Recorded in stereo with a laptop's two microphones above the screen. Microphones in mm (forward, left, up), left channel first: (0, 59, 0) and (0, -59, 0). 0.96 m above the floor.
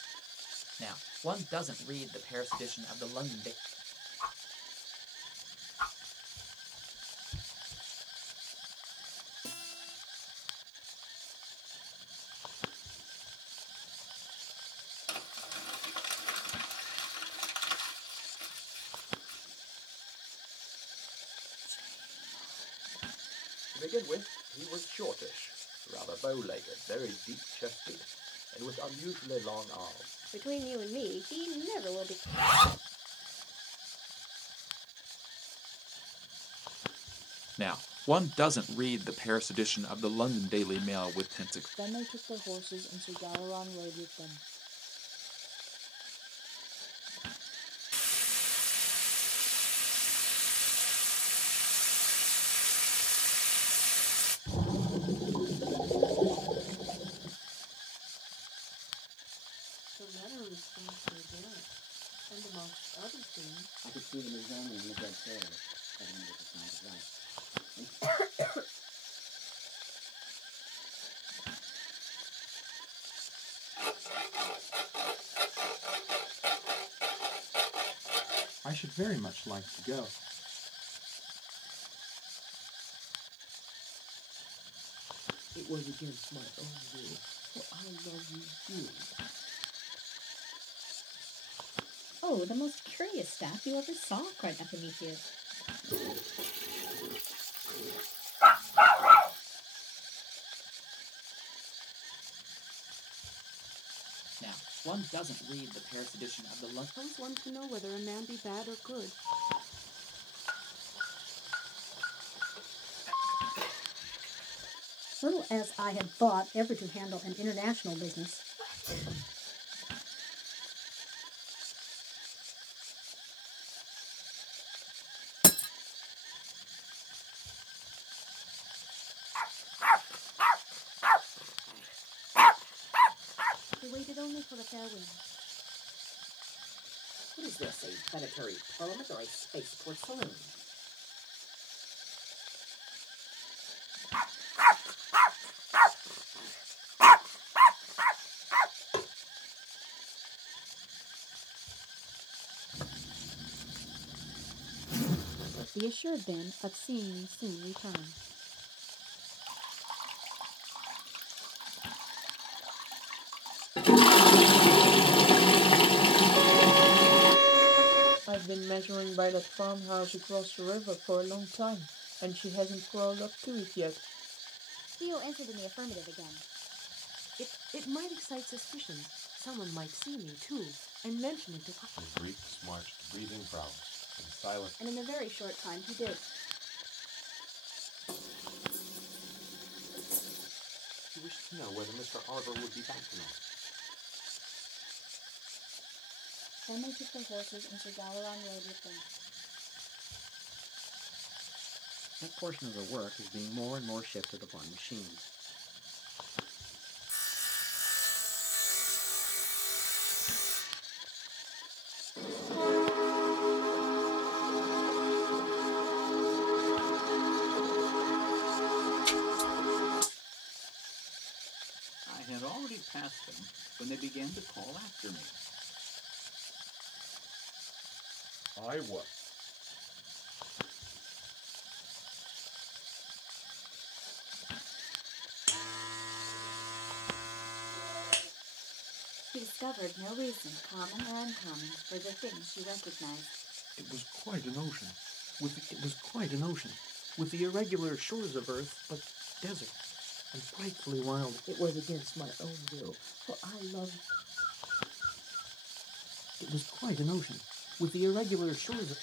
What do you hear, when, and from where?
0.8 s a man speaking: 5° right (ahead or behind), 0.8 m
2.5 s a whoosh: 25° left (ahead or behind), 3 m
9.4 s a guitar: 60° left (ahead or behind), 1.8 m
15.1 s crumpling: 40° left (ahead or behind), 2.5 m
21.6 s whispering: 20° left (ahead or behind), 0.6 m
23.8 s a man speaking: 15° left (ahead or behind), 1.7 m
30.3 s a woman speaking: centre (ahead or behind), 0.6 m
32.2 s a zipper: 55° left (ahead or behind), 1.5 m
37.6 s a man speaking: centre (ahead or behind), 0.7 m
41.8 s a woman speaking: 40° right (ahead or behind), 0.5 m
47.9 s frying: 5° left (ahead or behind), 1.3 m
54.5 s a splash: 70° left (ahead or behind), 1.3 m
60.0 s a woman speaking: 30° left (ahead or behind), 2.0 m
63.8 s a man speaking: 40° left (ahead or behind), 1.4 m
68.0 s a cough: 50° left (ahead or behind), 0.9 m
73.8 s an alarm clock: 20° left (ahead or behind), 2 m
78.6 s a man speaking: 20° left (ahead or behind), 1.0 m
85.5 s a man speaking: 65° left (ahead or behind), 1.4 m
92.2 s a woman speaking: 75° left (ahead or behind), 1.0 m
95.8 s a toilet flushing: 75° right (ahead or behind), 0.7 m
98.4 s a dog barking: 15° left (ahead or behind), 2 m
104.4 s a man speaking: 70° left (ahead or behind), 1.0 m
107.0 s a woman speaking: 15° left (ahead or behind), 0.6 m
109.2 s an alarm: 10° left (ahead or behind), 1.8 m
115.2 s a woman speaking: 20° left (ahead or behind), 1.0 m
118.6 s a sneeze: 30° left (ahead or behind), 2.5 m
125.4 s breaking glass: 40° left (ahead or behind), 0.5 m
129.3 s a dog barking: 15° left (ahead or behind), 0.6 m
133.8 s a woman speaking: 25° left (ahead or behind), 0.6 m
137.4 s a man speaking: 35° left (ahead or behind), 2.5 m
144.1 s a dog barking: 20° right (ahead or behind), 0.5 m
148.9 s tapping: 50° left (ahead or behind), 1.0 m
152.7 s a zipper: 30° left (ahead or behind), 1.1 m
155.8 s a woman speaking: 40° right (ahead or behind), 0.5 m
159.4 s dripping: 60° right (ahead or behind), 0.7 m
163.8 s a toilet flushing: 50° left (ahead or behind), 0.6 m
166.4 s a violin: 30° right (ahead or behind), 0.6 m
168.3 s a woman speaking: 45° right (ahead or behind), 0.6 m
175.0 s a woman speaking: 45° right (ahead or behind), 0.6 m
177.4 s a woman speaking: 10° right (ahead or behind), 0.8 m
182.0 s a man speaking: 55° left (ahead or behind), 1.4 m
184.8 s a woman speaking: 20° left (ahead or behind), 1.5 m
188.1 s keys jangling: 20° left (ahead or behind), 1.9 m
191.2 s a man speaking: 55° left (ahead or behind), 2 m
196.7 s a woman speaking: 50° left (ahead or behind), 2.5 m
202.2 s a man speaking: 5° left (ahead or behind), 0.6 m
207.1 s sawing: 25° left (ahead or behind), 0.8 m
212.2 s a bell: 40° left (ahead or behind), 1.6 m
219.1 s a splash: 45° left (ahead or behind), 2 m
222.1 s a man speaking: 60° left (ahead or behind), 1.5 m
228.6 s a man speaking: 10° left (ahead or behind), 1.6 m
235.5 s a buzzer: 25° right (ahead or behind), 0.5 m
239.3 s a woman speaking: 50° left (ahead or behind), 2 m
243.8 s a man speaking: 10° left (ahead or behind), 1.2 m
245.7 s a man speaking: 5° right (ahead or behind), 0.9 m
251.5 s a man speaking: 25° left (ahead or behind), 1.2 m
254.1 s a bird: 50° left (ahead or behind), 2.5 m
256.4 s a man speaking: 35° left (ahead or behind), 0.8 m